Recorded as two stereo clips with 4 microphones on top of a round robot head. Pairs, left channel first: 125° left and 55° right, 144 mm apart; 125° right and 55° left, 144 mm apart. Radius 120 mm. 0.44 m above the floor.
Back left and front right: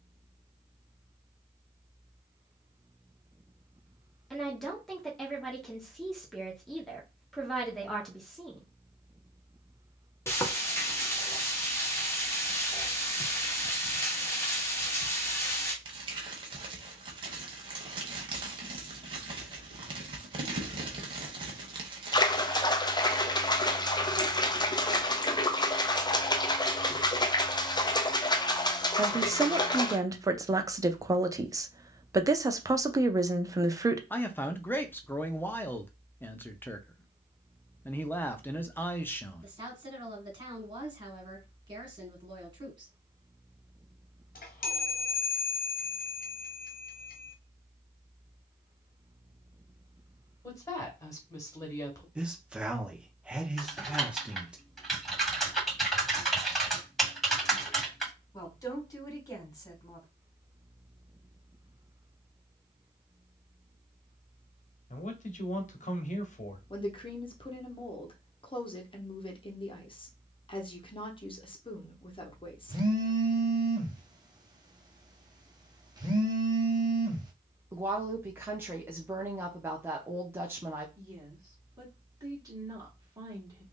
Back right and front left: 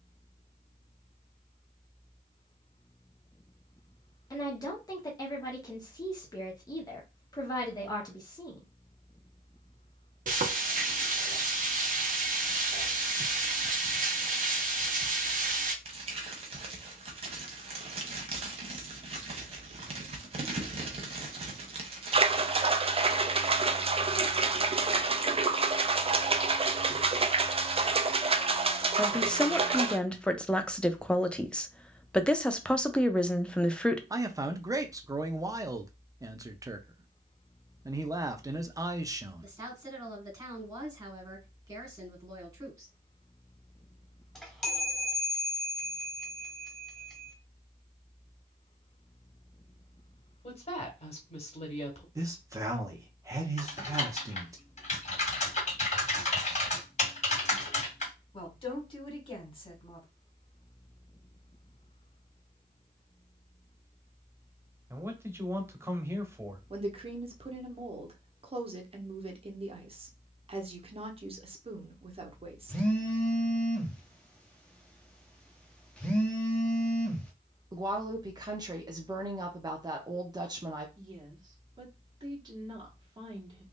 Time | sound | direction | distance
4.3 | a woman speaking | 150° right | 1.2 m
10.3 | frying | 55° left | 1.2 m
15.8 | crumpling | 5° left | 0.9 m
22.1 | a splash | 80° left | 0.6 m
29.0 | a woman speaking | 55° right | 0.7 m
34.1 | a man speaking | 70° left | 0.7 m
39.4 | a woman speaking | 5° right | 2.5 m
44.4 | a chime | 150° left | 1.1 m
50.4 | a woman speaking | 170° right | 1.9 m
52.1 | a man speaking | 20° left | 0.9 m
53.6 | typing on a keyboard | 145° right | 2 m
58.3 | a woman speaking | 175° right | 2 m
64.9 | a man speaking | 125° left | 1.1 m
66.7 | a woman speaking | 85° left | 1.2 m
72.7 | a phone buzzing | 50° right | 1.3 m
77.7 | a woman speaking | 10° left | 0.9 m
81.0 | a woman speaking | 5° left | 1.5 m